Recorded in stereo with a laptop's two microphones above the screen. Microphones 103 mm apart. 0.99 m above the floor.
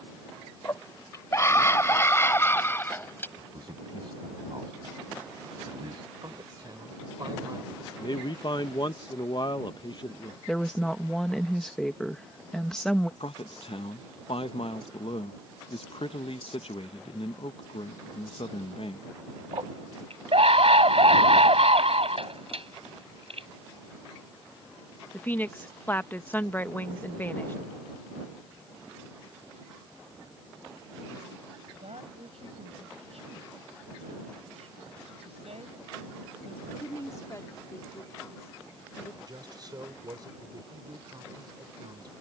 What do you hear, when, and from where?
0.7 s a scream: 30° left (ahead or behind); by 3.3 s 15° left (ahead or behind)
3.4 s a man speaking: 50° right (ahead or behind)
6.2 s a man speaking: 40° right (ahead or behind)
8.0 s a man speaking: 50° left (ahead or behind)
10.5 s a woman speaking: 10° left (ahead or behind)
13.2 s a man speaking: 65° left (ahead or behind)
19.5 s a scream: 70° right (ahead or behind)
25.1 s a woman speaking: 15° left (ahead or behind)
31.7 s a woman speaking: 80° right
36.7 s a woman speaking: 35° left (ahead or behind)
39.2 s a man speaking: 45° right (ahead or behind)